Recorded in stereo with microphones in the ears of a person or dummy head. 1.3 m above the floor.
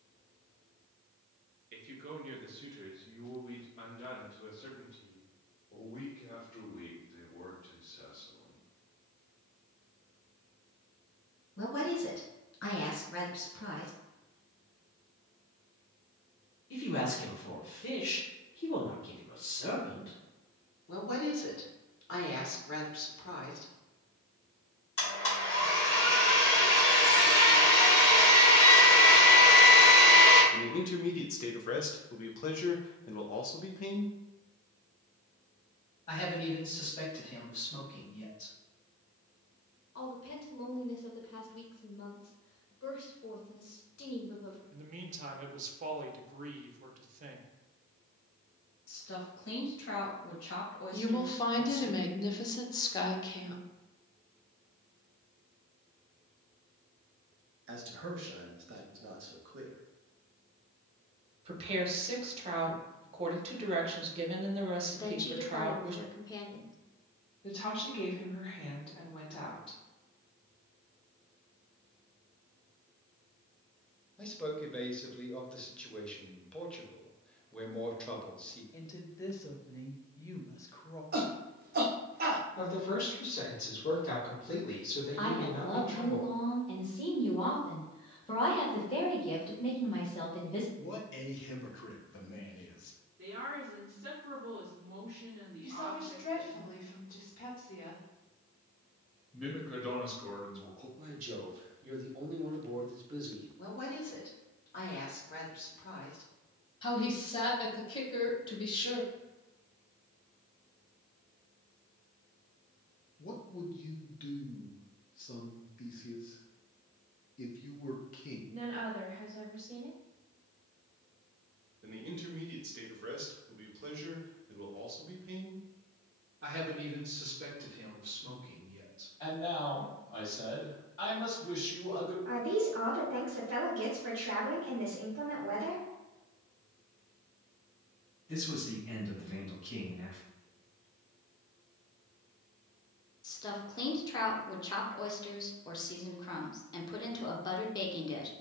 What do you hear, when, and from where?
1.7 s a man speaking: 55° right (ahead or behind), 0.8 m; by 5.2 s 50° left (ahead or behind), 1.4 m
5.7 s a man speaking: 45° left (ahead or behind), 1.3 m
11.6 s a woman speaking: 70° left (ahead or behind), 1.6 m
16.7 s a man speaking: 60° left (ahead or behind), 0.9 m
20.9 s a woman speaking: 85° left, 1.1 m
25.0 s a blender: 30° left (ahead or behind), 1.3 m
30.5 s a man speaking: 45° left (ahead or behind), 0.5 m
36.1 s a man speaking: 35° left (ahead or behind), 1.6 m
40.0 s a woman speaking: 80° left, 1.3 m
44.7 s a man speaking: 50° right (ahead or behind), 0.7 m
48.9 s a woman speaking: 80° left, 1.4 m
50.9 s a woman speaking: 25° left (ahead or behind), 0.6 m
57.7 s a man speaking: 75° right (ahead or behind), 1.0 m
61.5 s a woman speaking: 40° right (ahead or behind), 0.9 m
65.0 s a woman speaking: 20° left (ahead or behind), 0.6 m
67.4 s a woman speaking: 30° left (ahead or behind), 1.1 m
74.2 s a man speaking: 5° left (ahead or behind), 0.7 m
78.7 s a woman speaking: 15° left (ahead or behind), 0.7 m
81.1 s a shout: 45° right (ahead or behind), 0.7 m
82.6 s a man speaking: 45° left (ahead or behind), 1.5 m
85.2 s a woman speaking: 25° left (ahead or behind), 1.1 m
90.8 s a man speaking: 75° left (ahead or behind), 0.9 m
93.2 s a woman speaking: 45° right (ahead or behind), 0.9 m
95.6 s a woman speaking: 45° left (ahead or behind), 1.2 m
99.3 s a man speaking: 5° right (ahead or behind), 0.9 m
101.0 s a man speaking: 45° right (ahead or behind), 0.9 m
103.6 s a woman speaking: 50° left (ahead or behind), 1.3 m
106.8 s a woman speaking: 30° left (ahead or behind), 0.9 m
113.2 s a man speaking: 45° left (ahead or behind), 0.6 m
118.5 s a woman speaking: 35° right (ahead or behind), 0.9 m
121.8 s a man speaking: 55° right (ahead or behind), 0.9 m
126.4 s a man speaking: 55° right (ahead or behind), 0.8 m
129.2 s a man speaking: 35° left (ahead or behind), 1.5 m
132.2 s a woman speaking: 70° right (ahead or behind), 0.8 m
138.3 s a man speaking: 30° left (ahead or behind), 1.6 m
143.2 s a woman speaking: 20° left (ahead or behind), 0.7 m